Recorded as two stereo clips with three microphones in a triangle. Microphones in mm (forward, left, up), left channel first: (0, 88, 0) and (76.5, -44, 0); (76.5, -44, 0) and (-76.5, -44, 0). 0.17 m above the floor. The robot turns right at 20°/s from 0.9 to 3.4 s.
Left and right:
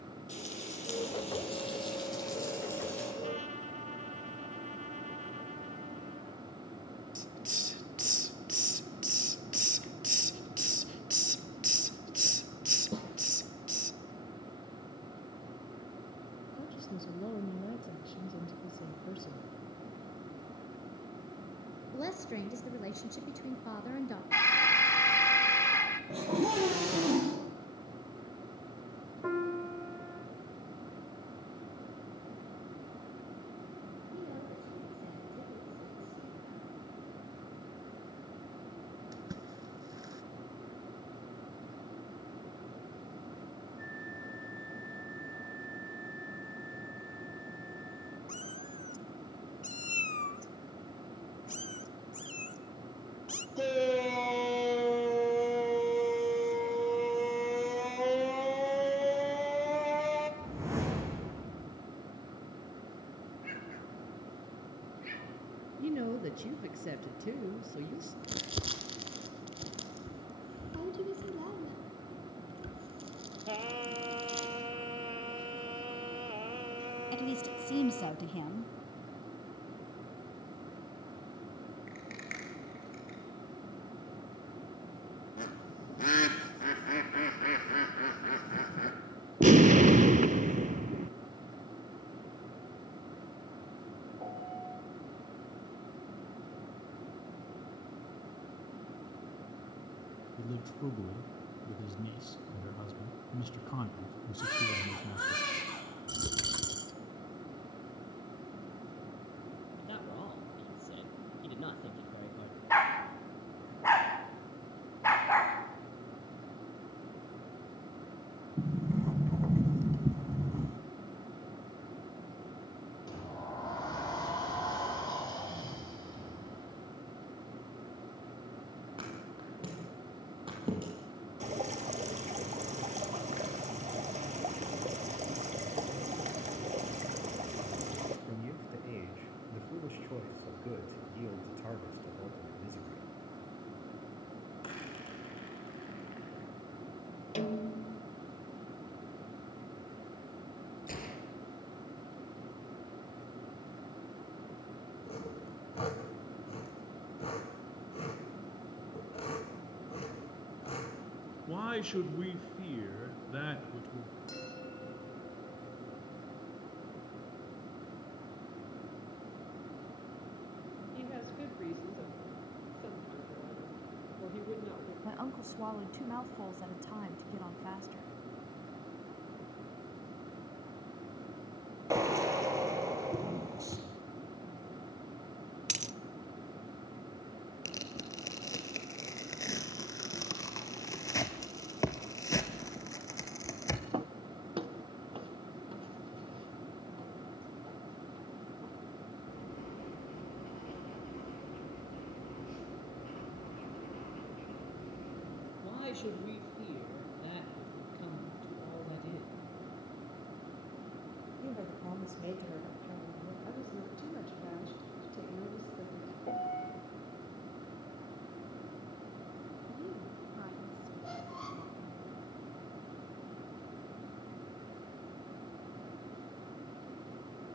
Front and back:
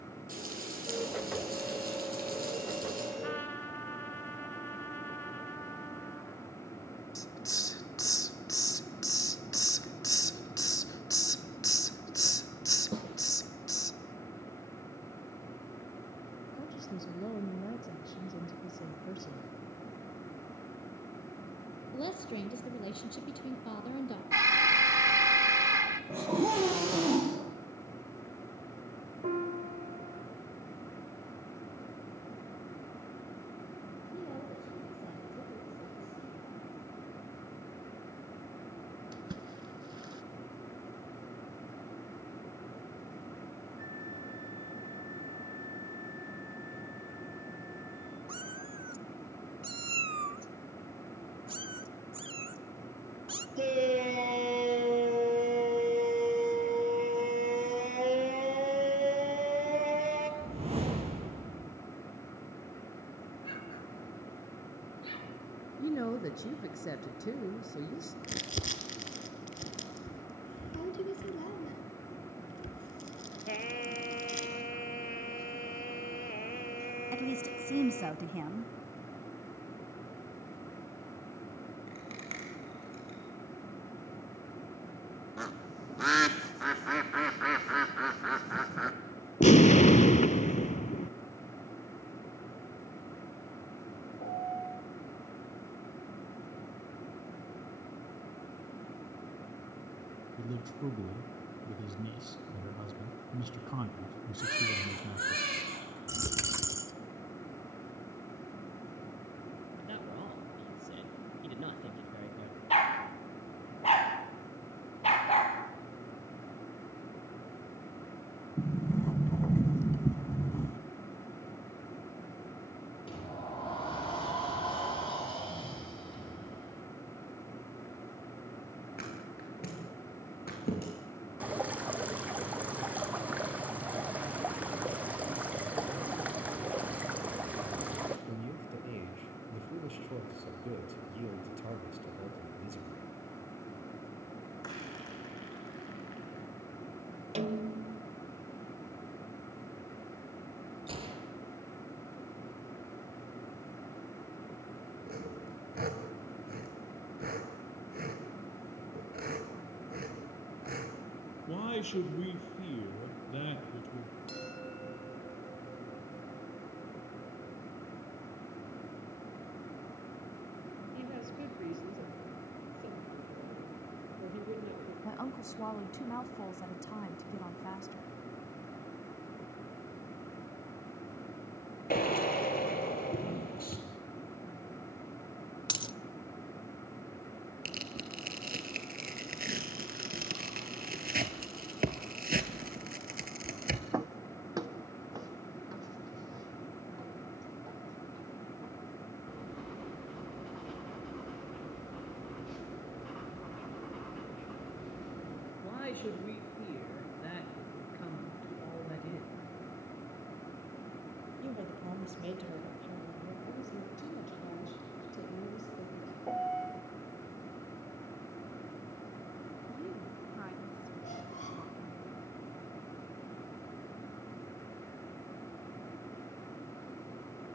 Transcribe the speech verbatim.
Consciousness will lower Monroe's actions into the same person. Less strained is the relationship between father and daughter. You know that you've accepted too, so you... Why would you be so loud now? At least it seems so to him. He lived frugally with his niece and her husband, Mister Conduit, who succeeded in his master. If that were all, Bede said, he did not think it very hard. Choice of goods yields its harvest of ultimate misery. Why should we fear that which will... Good reasons of some kind or other, or he would not work. My uncle swallowed two mouthfuls at a time to get on faster. Why should we fear that which will come to all that is? You heard the promise made to her by Carol. Well, I was too much abashed to take notice of it. You, cried Missus Richards.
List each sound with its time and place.
0.3 s frying: 155° left, 6.5 m; by 3.1 s 160° right, 6.5 m
3.2 s a trumpet: 75° right, 2.5 m
7.2 s a hiss: 65° right, 0.6 m
12.9 s a snare drum: 115° right, 7 m
16.5 s a woman speaking: 65° left, 3 m
21.9 s a woman speaking: 55° left, 2.5 m
24.3 s an alarm: 155° left, 1.4 m
26.1 s a scream: 105° right, 4.5 m
29.2 s a piano: 140° right, 5.5 m
34.1 s a woman speaking: 65° right, 4.5 m
39.1 s a splash: 120° right, 1.0 m
43.8 s a flute: 30° left, 4 m
48.3 s a cat meowing: 135° left, 0.5 m
53.6 s a shout: 150° right, 4.5 m
60.4 s a whoosh: 130° right, 6 m
63.4 s an explosion: 55° right, 2.5 m
65.8 s a woman speaking: 65° right, 2 m
68.2 s crumpling: 15° right, 2.0 m
73.5 s singing: 5° right, 0.6 m
77.1 s a woman speaking: 120° left, 1.2 m
81.9 s a rattle: 130° left, 5.5 m
85.4 s a bird: 90° left, 2 m
89.4 s an explosion: 35° right, 0.5 m
94.2 s a piano: 5° right, 8 m
100.4 s a man speaking: 150° left, 1.2 m
104.4 s a baby crying: 175° right, 7.5 m
106.1 s a dropped coin: 110° right, 0.6 m
109.8 s a man speaking: 160° left, 2 m
112.7 s a dog barking: 45° left, 6 m
118.6 s a sliding door: 35° right, 1.0 m
123.1 s a sliding door: 55° left, 7.5 m
129.0 s a thud: 5° right, 9 m
131.4 s dripping: 100° right, 2.0 m
138.3 s a man speaking: 135° right, 3.5 m
144.6 s a rattle: 65° left, 5.5 m
147.3 s a snare drum: 145° left, 1.3 m
150.9 s a gunshot: 130° left, 3 m
155.1 s sawing: 170° left, 4 m
161.5 s a man speaking: 25° left, 2 m
164.3 s a bell: 50° left, 7 m
170.9 s a woman speaking: 160° right, 4.5 m
175.0 s a woman speaking: 20° right, 1.0 m
181.9 s a drill: 10° left, 3 m
185.7 s a dropped coin: 55° right, 0.5 m
187.7 s tearing paper: 170° right, 1.6 m
193.9 s footsteps: 110° right, 0.6 m; by 198.8 s 115° right, 6 m
199.3 s writing: 90° left, 6 m
205.6 s a man speaking: 75° left, 3.5 m
211.4 s a woman speaking: 135° right, 5.5 m
213.4 s a woman speaking: 40° left, 7.5 m
216.3 s a piano: 90° left, 0.7 m
219.7 s a woman speaking: 100° right, 2 m
221.0 s a squeak: 35° left, 3.5 m